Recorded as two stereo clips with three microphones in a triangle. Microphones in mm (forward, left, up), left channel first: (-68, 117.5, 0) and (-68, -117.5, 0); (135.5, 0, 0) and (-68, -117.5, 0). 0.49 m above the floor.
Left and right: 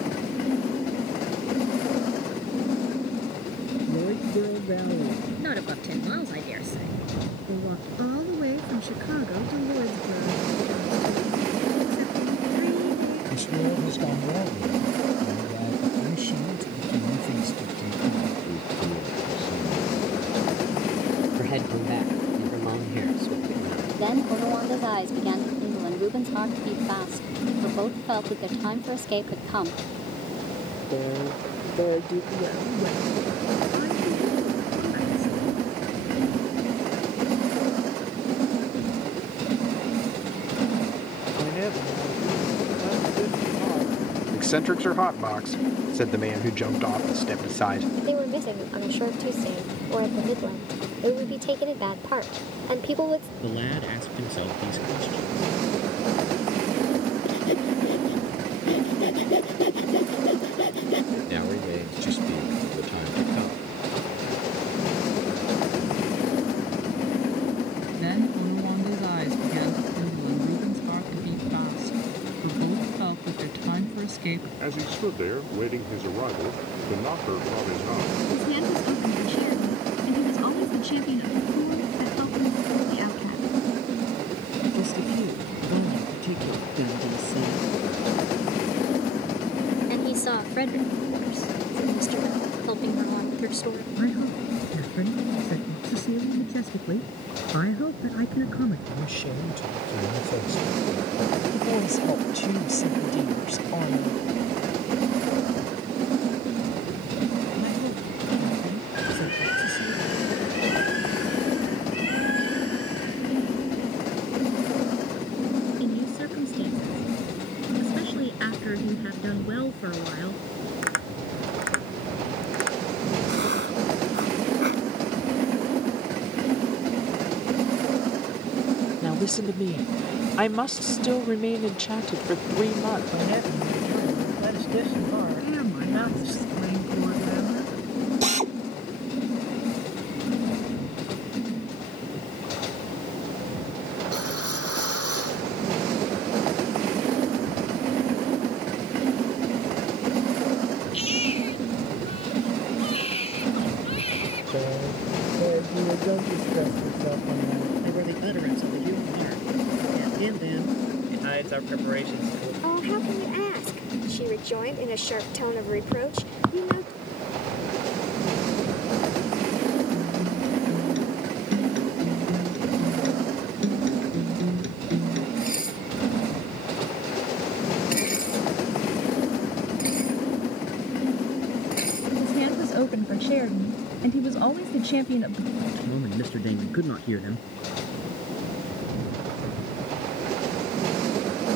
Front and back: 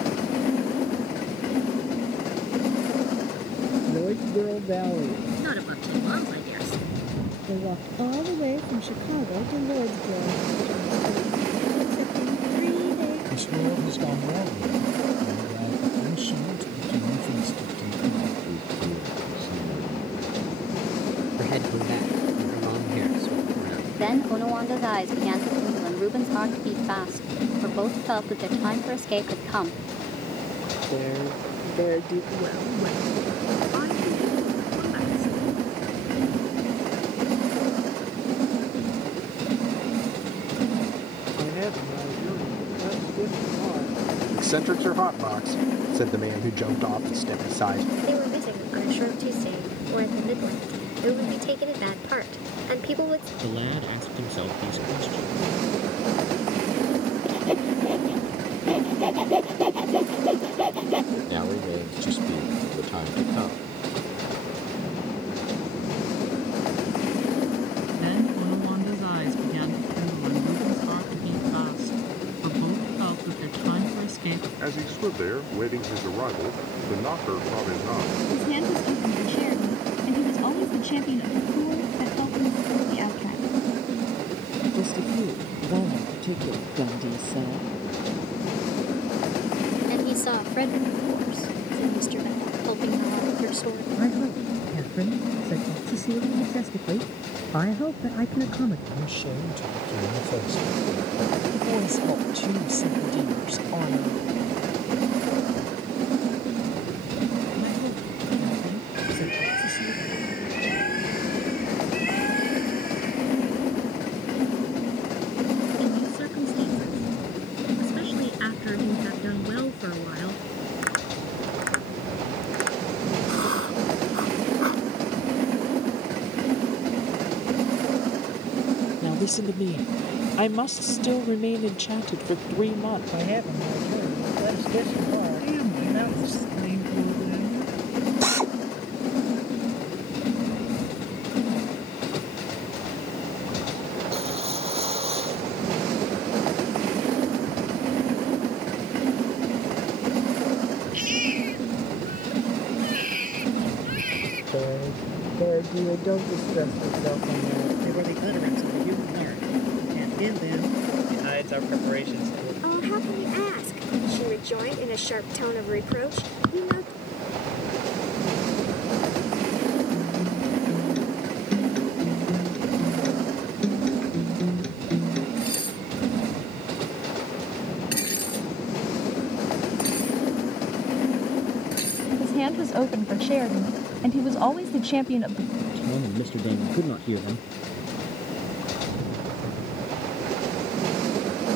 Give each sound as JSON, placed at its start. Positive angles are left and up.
{"t": 3.9, "sound": "a woman speaking", "azimuth_deg": 115}
{"t": 5.4, "sound": "a woman speaking", "azimuth_deg": -135}
{"t": 7.5, "sound": "a woman speaking", "azimuth_deg": -85}
{"t": 13.3, "sound": "a man speaking", "azimuth_deg": 150}
{"t": 16.0, "sound": "a man speaking", "azimuth_deg": -140}
{"t": 18.4, "sound": "a man speaking", "azimuth_deg": 160}
{"t": 21.4, "sound": "a man speaking", "azimuth_deg": -130}
{"t": 24.0, "sound": "a woman speaking", "azimuth_deg": -70}
{"t": 30.9, "sound": "a woman speaking", "azimuth_deg": 45}
{"t": 32.3, "sound": "a woman speaking", "azimuth_deg": -135}
{"t": 41.4, "sound": "a man speaking", "azimuth_deg": 155}
{"t": 44.3, "sound": "a man speaking", "azimuth_deg": 170}
{"t": 48.0, "sound": "a woman speaking", "azimuth_deg": -155}
{"t": 53.4, "sound": "a man speaking", "azimuth_deg": 145}
{"t": 57.2, "sound": "sawing", "azimuth_deg": 125}
{"t": 61.1, "sound": "a man speaking", "azimuth_deg": -85}
{"t": 68.0, "sound": "a woman speaking", "azimuth_deg": -130}
{"t": 74.6, "sound": "a man speaking", "azimuth_deg": -90}
{"t": 78.3, "sound": "a woman speaking", "azimuth_deg": 85}
{"t": 84.7, "sound": "a woman speaking", "azimuth_deg": -80}
{"t": 89.9, "sound": "a woman speaking", "azimuth_deg": 65}
{"t": 94.0, "sound": "a man speaking", "azimuth_deg": 110}
{"t": 98.9, "sound": "a man speaking", "azimuth_deg": 90}
{"t": 101.5, "sound": "a woman speaking", "azimuth_deg": 150}
{"t": 107.6, "sound": "a man speaking", "azimuth_deg": -120}
{"t": 109.0, "sound": "a bird", "azimuth_deg": 80}
{"t": 115.8, "sound": "a woman speaking", "azimuth_deg": 60}
{"t": 120.8, "sound": "tapping", "azimuth_deg": 60}
{"t": 123.3, "sound": "writing", "azimuth_deg": -130}
{"t": 129.0, "sound": "a woman speaking", "azimuth_deg": 10}
{"t": 133.1, "sound": "a man speaking", "azimuth_deg": -105}
{"t": 135.4, "sound": "a woman speaking", "azimuth_deg": 85}
{"t": 138.2, "sound": "a drill", "azimuth_deg": -80}
{"t": 144.1, "sound": "a whoosh", "azimuth_deg": -85}
{"t": 150.9, "sound": "a baby crying", "azimuth_deg": 155}
{"t": 154.5, "sound": "a woman speaking", "azimuth_deg": -40}
{"t": 157.8, "sound": "a man speaking", "azimuth_deg": -115}
{"t": 161.1, "sound": "a man speaking", "azimuth_deg": -115}
{"t": 162.6, "sound": "a woman speaking", "azimuth_deg": 50}
{"t": 165.9, "sound": "knocking", "azimuth_deg": -170}
{"t": 169.9, "sound": "a guitar", "azimuth_deg": -55}
{"t": 175.4, "sound": "dishes clattering", "azimuth_deg": 35}
{"t": 182.2, "sound": "a woman speaking", "azimuth_deg": 120}
{"t": 185.6, "sound": "a man speaking", "azimuth_deg": 95}